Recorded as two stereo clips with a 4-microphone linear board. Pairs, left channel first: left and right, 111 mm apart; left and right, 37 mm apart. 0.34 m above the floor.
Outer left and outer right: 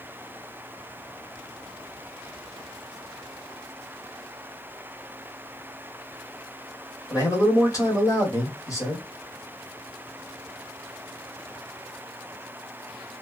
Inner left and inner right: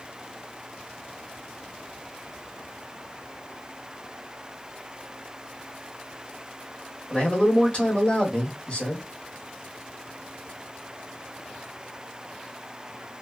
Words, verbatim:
And I have a little more time allowed me, he said.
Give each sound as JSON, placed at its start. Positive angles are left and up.
{"t": 7.1, "sound": "a man speaking", "side_deg": 30, "distance_m": 1.6}